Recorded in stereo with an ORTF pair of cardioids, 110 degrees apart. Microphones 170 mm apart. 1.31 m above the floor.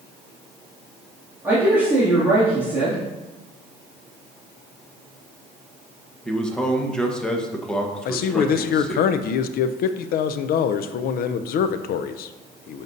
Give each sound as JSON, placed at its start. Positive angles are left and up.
{"t": 1.4, "sound": "a man speaking", "azimuth_deg": -10, "distance_m": 2.5}
{"t": 6.2, "sound": "a man speaking", "azimuth_deg": 5, "distance_m": 1.1}
{"t": 8.1, "sound": "a man speaking", "azimuth_deg": 65, "distance_m": 0.5}